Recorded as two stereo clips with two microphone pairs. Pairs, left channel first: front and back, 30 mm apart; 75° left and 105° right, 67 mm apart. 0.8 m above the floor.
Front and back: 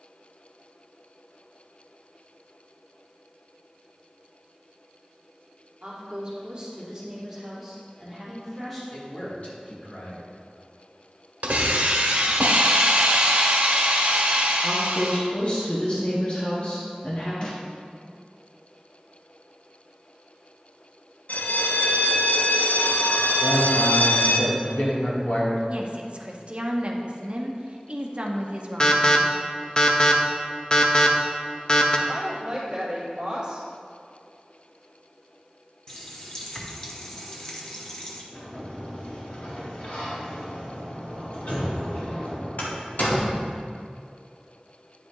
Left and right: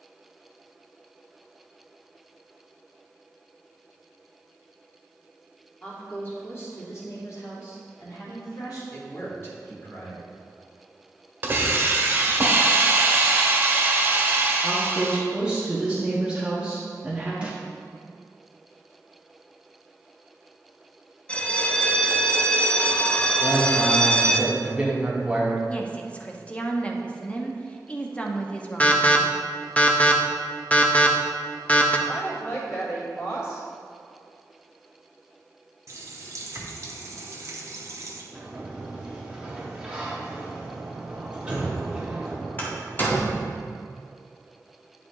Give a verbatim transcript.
Off goes Puss to this neighbor's house, and having thrashed It worked, he cried. Off goes Puss to this neighbor's house, and having Well, Smiley, I said, you're getting her acquired. Yes, yes, Christy, I'm noticing him. He's done with his right. I don't like that, eh, boss?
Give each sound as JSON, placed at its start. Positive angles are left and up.
{"t": 5.8, "sound": "a woman speaking", "azimuth_deg": 135, "distance_m": 2.0}
{"t": 8.9, "sound": "a man speaking", "azimuth_deg": 30, "distance_m": 2.5}
{"t": 11.4, "sound": "a hiss", "azimuth_deg": -165, "distance_m": 1.0}
{"t": 14.6, "sound": "a woman speaking", "azimuth_deg": -35, "distance_m": 1.2}
{"t": 17.4, "sound": "a snare drum", "azimuth_deg": -40, "distance_m": 1.3}
{"t": 21.3, "sound": "a bell", "azimuth_deg": 0, "distance_m": 0.5}
{"t": 23.4, "sound": "a man speaking", "azimuth_deg": -30, "distance_m": 1.5}
{"t": 25.7, "sound": "a woman speaking", "azimuth_deg": 140, "distance_m": 0.8}
{"t": 28.8, "sound": "an alarm", "azimuth_deg": 30, "distance_m": 0.7}
{"t": 32.1, "sound": "a woman speaking", "azimuth_deg": 115, "distance_m": 2.5}
{"t": 35.9, "sound": "a running tap", "azimuth_deg": -65, "distance_m": 1.0}
{"t": 38.3, "sound": "a sliding door", "azimuth_deg": -30, "distance_m": 1.4}
{"t": 42.6, "sound": "a door slam", "azimuth_deg": 15, "distance_m": 1.5}